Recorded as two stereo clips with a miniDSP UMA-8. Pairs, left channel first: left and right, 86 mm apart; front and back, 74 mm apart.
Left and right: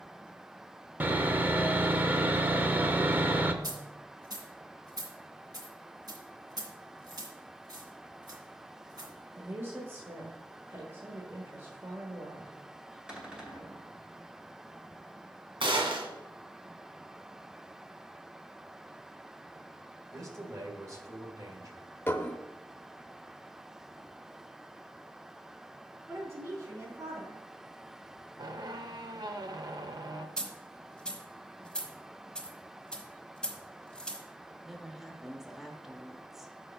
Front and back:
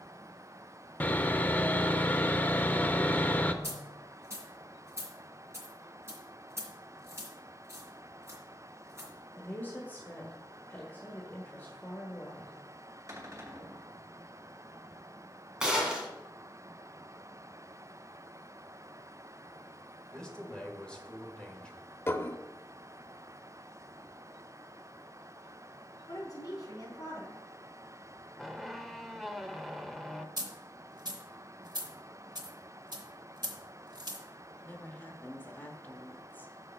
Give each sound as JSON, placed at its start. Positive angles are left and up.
{"t": 1.0, "sound": "sawing", "azimuth_deg": -40, "distance_m": 0.6}
{"t": 3.6, "sound": "a dropped coin", "azimuth_deg": -130, "distance_m": 2.0}
{"t": 9.4, "sound": "a woman speaking", "azimuth_deg": -50, "distance_m": 1.4}
{"t": 13.1, "sound": "a cupboard door", "azimuth_deg": -165, "distance_m": 2.0}
{"t": 15.6, "sound": "a gunshot", "azimuth_deg": -100, "distance_m": 2.0}
{"t": 20.1, "sound": "a man speaking", "azimuth_deg": -75, "distance_m": 1.8}
{"t": 22.1, "sound": "dishes clattering", "azimuth_deg": 35, "distance_m": 0.6}
{"t": 26.1, "sound": "a woman speaking", "azimuth_deg": -35, "distance_m": 3.0}
{"t": 28.4, "sound": "a squeak", "azimuth_deg": -90, "distance_m": 0.6}
{"t": 30.4, "sound": "a dropped coin", "azimuth_deg": 170, "distance_m": 1.3}
{"t": 34.6, "sound": "a woman speaking", "azimuth_deg": -5, "distance_m": 0.8}